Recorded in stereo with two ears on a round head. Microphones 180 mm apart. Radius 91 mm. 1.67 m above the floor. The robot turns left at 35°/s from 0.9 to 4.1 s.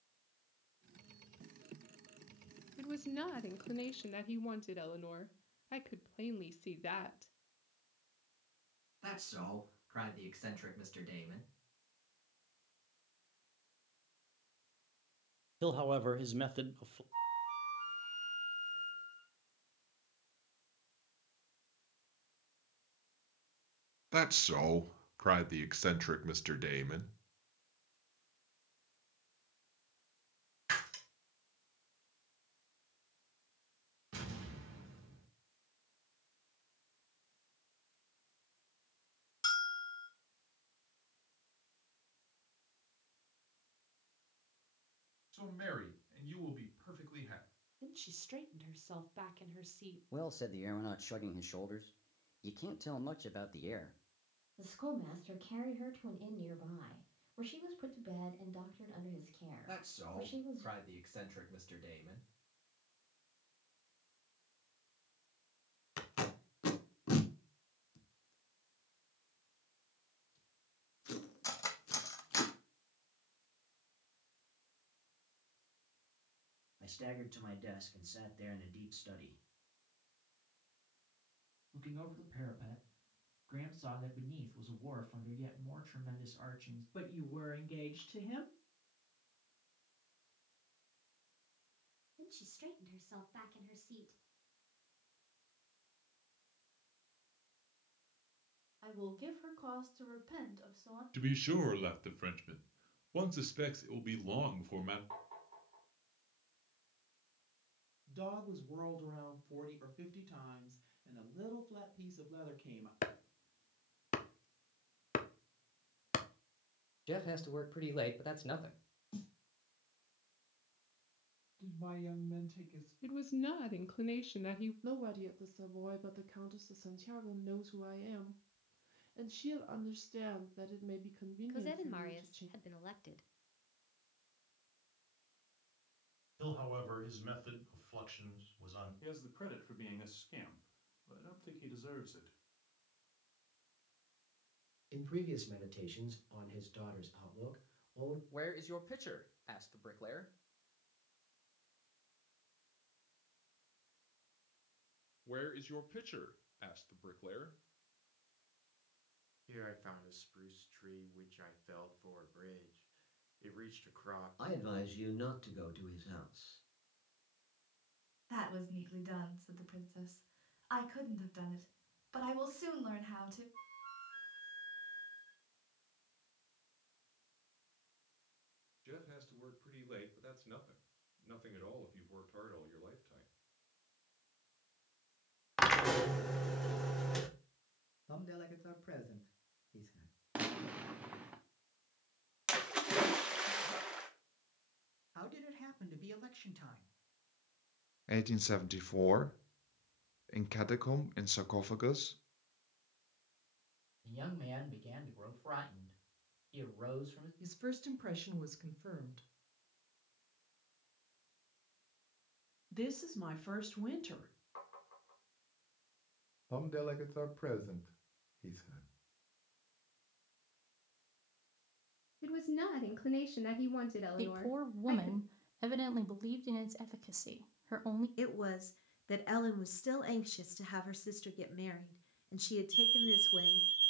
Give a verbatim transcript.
It was not inclination that he wanted, Eleanor. I could plainly see that. "That's so," cried the eccentric Mister Damon. Still, however, his method of fl- "That's so," cried the eccentric Mister Damon. So marry, and you will be perfectly happy. Then she straightened herself back in her seat. "Well," said the aeronaut, shrugging his shoulders, "you can't tell much about the air." The schoolmaster carried her to an inn nearby, where she was put to bed and doctored under his care. "That's so," she was... cried the eccentric Mister Damon. I staggered to my desk and sat there in a deep study. Looking over the parapet, Graham saw that beneath was a wharf under yet more tremendous archings. "But you were engaged to him?" Then she straightened herself back in her seat. "I will give her cause to repent of so un—" "To be sure," laughed the Frenchman. "One suspects it will be long before Madame—" Dog was whirled around forty or fifty times, and a little flat piece of leather came out. "Jeff has to work pretty late, but that's nothing." "Did my young men take his—" It was not inclination that he— "Nobody at the Savoy but the Countess de Santiago knows who I am, and she'll understand that it may be convenient Cosette and Marius had been elected." Still, however, his method of fluxions was un- He has the credit for being a scamp, but I don't think he deserves it. In previous meditations on his daughter's outlook, old— "Where is your pitcher?" asked the bricklayer. "Where is your pitcher?" asked the bricklayer. "Here I found a spruce tree which I felled for a bridge. It reached across—" "I advise you not to go to his house." "That was neatly done," said the princess. "I couldn't have done it, but I will soon learn how to—" "Jeff has to work pretty late, but that's nothing. Nothing at all if you've worked hard all your lifetime." "Some delegates are present," he said. "How did it happen to be election time?" eighteen seventy-four. In catacomb in sarcophagus. The young man began to grow frightened. He arose from his... His first impression was confirmed. "This is my first winter." "Some delegates are present," he said. It was not inclination that he wanted, Eleanor. The poor woman evidently believed in its efficacy. Her only... It was that Ellen was still anxious to have her sister get married, and she had taken this way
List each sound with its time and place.
2.8 s a woman speaking: 170° right, 0.5 m; by 7.3 s 145° left, 0.5 m
9.0 s a man speaking: 75° right (ahead or behind), 2.5 m
15.6 s a man speaking: 30° right (ahead or behind), 0.5 m
17.1 s a flute: 35° right (ahead or behind), 1.1 m
24.1 s a man speaking: 50° right (ahead or behind), 0.6 m
30.7 s breaking glass: 50° right (ahead or behind), 3 m
34.1 s an explosion: 70° right (ahead or behind), 2.5 m
39.4 s a bell: 20° left (ahead or behind), 0.6 m
45.3 s a man speaking: 80° right, 3.5 m
47.8 s a woman speaking: 35° right (ahead or behind), 1.1 m
50.1 s a man speaking: 15° left (ahead or behind), 0.6 m
54.6 s a woman speaking: 30° right (ahead or behind), 3 m
59.7 s a man speaking: 30° right (ahead or behind), 1.8 m
66.0 s tape being pulled: 90° left, 1.0 m
71.4 s cutlery clinking: 15° left (ahead or behind), 0.9 m
76.8 s a man speaking: 65° right (ahead or behind), 3 m
81.7 s a man speaking: 25° right (ahead or behind), 3.5 m
86.9 s a woman speaking: 40° left (ahead or behind), 3 m
92.2 s a woman speaking: 55° right (ahead or behind), 3.5 m
98.8 s a woman speaking: 20° right (ahead or behind), 1.9 m
101.1 s a man speaking: 50° right (ahead or behind), 0.9 m
105.1 s tapping: 35° right (ahead or behind), 4 m
108.1 s a woman speaking: 55° right (ahead or behind), 2.5 m
113.0 s chopping: 35° left (ahead or behind), 0.5 m
117.1 s a man speaking: 25° left (ahead or behind), 1.3 m
119.1 s a snare drum: 25° left (ahead or behind), 2.5 m
121.6 s a woman speaking: 20° right (ahead or behind), 3 m
123.0 s a woman speaking: 30° left (ahead or behind), 0.5 m
124.8 s a woman speaking: 50° right (ahead or behind), 0.6 m
131.5 s a woman speaking: 40° left (ahead or behind), 0.5 m
136.4 s a man speaking: 75° right (ahead or behind), 3.5 m
139.0 s a man speaking: 25° left (ahead or behind), 2 m
144.9 s a man speaking: 65° right (ahead or behind), 2.5 m
148.3 s a man speaking: 15° left (ahead or behind), 1.0 m
155.3 s a man speaking: 40° left (ahead or behind), 0.8 m
159.5 s a man speaking: 80° right, 1.6 m
164.4 s a man speaking: 70° left (ahead or behind), 1.9 m
168.3 s a woman speaking: 75° right (ahead or behind), 2.5 m
173.5 s a flute: 45° right (ahead or behind), 1.3 m
178.8 s a man speaking: 65° right (ahead or behind), 2.5 m
185.6 s a drill: centre (ahead or behind), 0.9 m
188.1 s a man speaking: 60° left (ahead or behind), 1.8 m
190.3 s a gunshot: 10° right (ahead or behind), 0.7 m
192.5 s a splash: 5° right (ahead or behind), 1.2 m
195.2 s a man speaking: 65° right (ahead or behind), 1.4 m
198.1 s a man speaking: 60° left (ahead or behind), 0.5 m
204.0 s a man speaking: 35° right (ahead or behind), 4 m
207.4 s a woman speaking: 50° right (ahead or behind), 1.1 m
212.7 s a woman speaking: 5° left (ahead or behind), 1.8 m
214.6 s tapping: 60° left (ahead or behind), 1.4 m
216.5 s a man speaking: 10° left (ahead or behind), 1.3 m
222.2 s a woman speaking: 60° left (ahead or behind), 0.8 m
224.2 s a woman speaking: 15° right (ahead or behind), 0.6 m
228.2 s a woman speaking: 65° left (ahead or behind), 0.7 m
232.7 s a fire alarm: 60° left (ahead or behind), 2.5 m